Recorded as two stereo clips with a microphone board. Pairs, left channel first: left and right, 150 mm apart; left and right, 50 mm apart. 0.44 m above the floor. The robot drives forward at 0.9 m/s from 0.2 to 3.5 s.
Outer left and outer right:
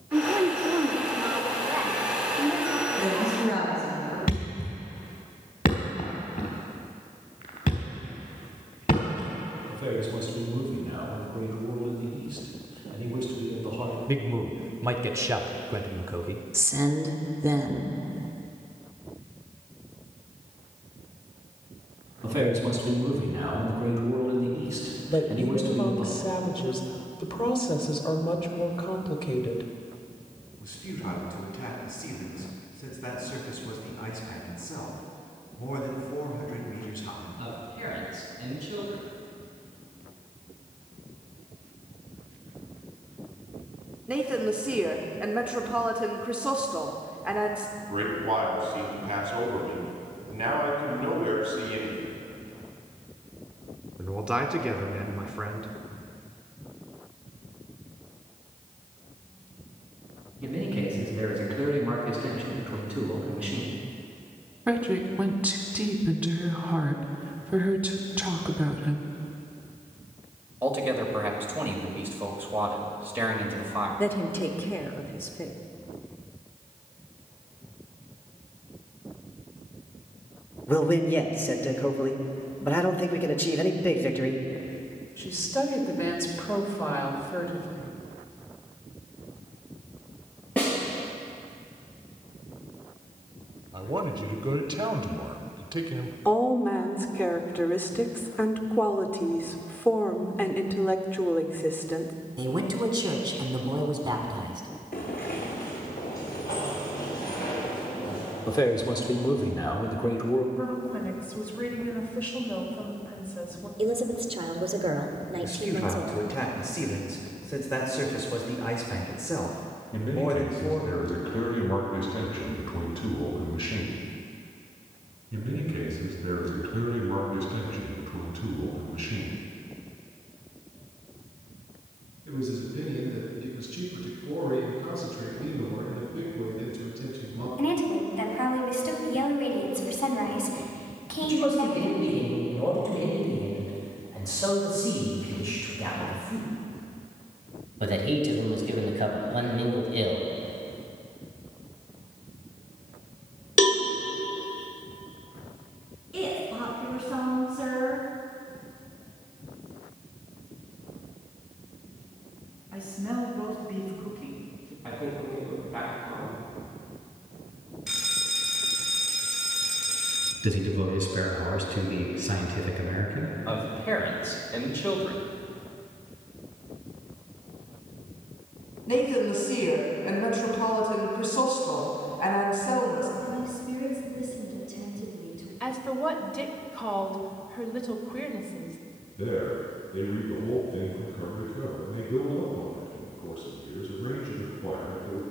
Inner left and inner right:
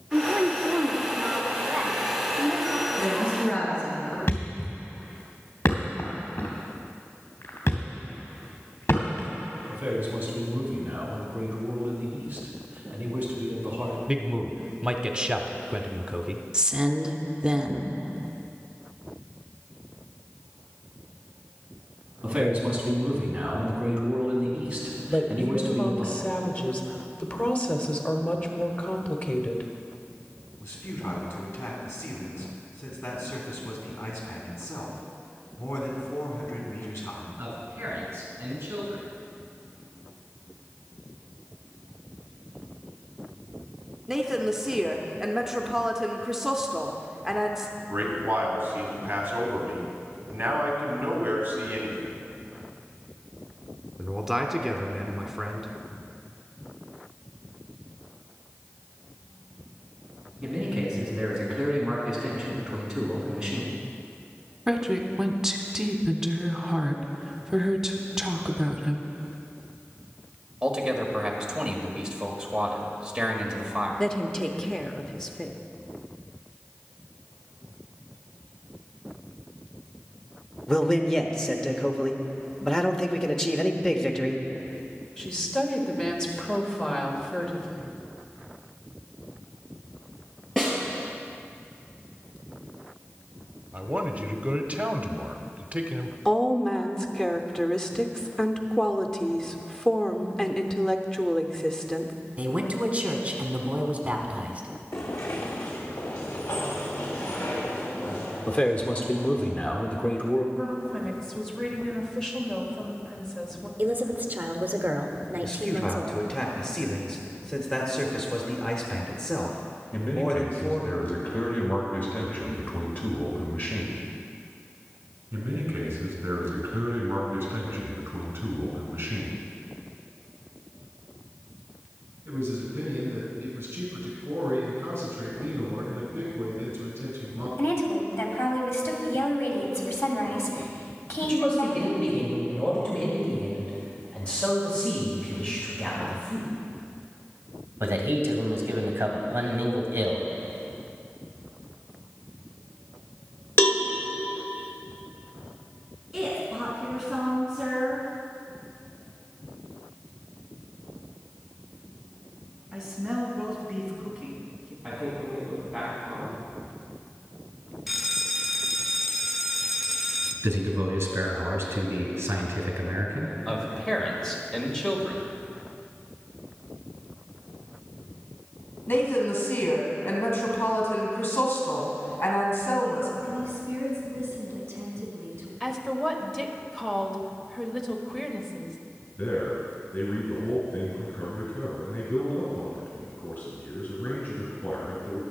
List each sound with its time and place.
0.1 s a woman speaking: 25° right (ahead or behind), 0.9 m; by 3.5 s 10° right (ahead or behind), 2.5 m
3.0 s a woman speaking: 50° left (ahead or behind), 4.5 m; by 4.2 s 45° left (ahead or behind), 5 m
4.3 s a thud: 70° left (ahead or behind), 3.5 m
9.7 s a man speaking: 30° right (ahead or behind), 4 m
14.1 s a man speaking: 20° right (ahead or behind), 0.9 m
16.5 s a woman speaking: 15° right (ahead or behind), 0.8 m
22.2 s a man speaking: 20° right (ahead or behind), 3 m
25.1 s a woman speaking: 35° left (ahead or behind), 1.2 m
30.5 s a man speaking: 75° left (ahead or behind), 3 m
37.4 s a man speaking: 55° right (ahead or behind), 4.5 m
44.1 s a woman speaking: 10° right (ahead or behind), 0.9 m
47.8 s a man speaking: 40° right (ahead or behind), 2.5 m
54.0 s a man speaking: 5° right (ahead or behind), 1.2 m
60.4 s a man speaking: 10° right (ahead or behind), 4.5 m
64.7 s a woman speaking: 10° right (ahead or behind), 1.0 m
70.6 s a man speaking: 15° right (ahead or behind), 1.7 m
74.0 s a woman speaking: 15° left (ahead or behind), 0.8 m
80.7 s a man speaking: 15° left (ahead or behind), 1.0 m
85.2 s a woman speaking: 15° left (ahead or behind), 1.7 m
90.6 s a snare drum: 10° left (ahead or behind), 4 m
93.7 s a man speaking: 30° right (ahead or behind), 0.8 m
96.2 s a woman speaking: 15° left (ahead or behind), 0.8 m
102.4 s a man speaking: 30° right (ahead or behind), 1.4 m
104.9 s footsteps: 75° left (ahead or behind), 1.5 m; by 109.5 s 85° left, 7 m
108.5 s a man speaking: 30° left (ahead or behind), 1.2 m
110.6 s a woman speaking: 10° left (ahead or behind), 2 m
113.8 s a woman speaking: 40° right (ahead or behind), 1.1 m
115.3 s a man speaking: 20° left (ahead or behind), 1.2 m
119.9 s a man speaking: 40° left (ahead or behind), 1.5 m
125.3 s a man speaking: 55° right (ahead or behind), 3.5 m
132.2 s a man speaking: 50° right (ahead or behind), 3.5 m
137.6 s a woman speaking: 70° left (ahead or behind), 2 m
141.2 s a man speaking: 25° left (ahead or behind), 2.5 m
147.8 s a man speaking: 55° right (ahead or behind), 2.5 m
153.6 s a cowbell: 60° left (ahead or behind), 1.2 m
156.1 s a woman speaking: 5° right (ahead or behind), 3.5 m
162.7 s a man speaking: 10° right (ahead or behind), 3.5 m
164.8 s a man speaking: centre (ahead or behind), 3.5 m
167.9 s a bell: centre (ahead or behind), 0.8 m
170.4 s a man speaking: 65° right (ahead or behind), 2.5 m
173.4 s a man speaking: 15° left (ahead or behind), 1.8 m
178.9 s a woman speaking: 60° left (ahead or behind), 3 m
183.2 s a woman speaking: 60° right (ahead or behind), 4 m
185.6 s a woman speaking: 5° left (ahead or behind), 1.4 m
189.2 s a man speaking: 55° left (ahead or behind), 3 m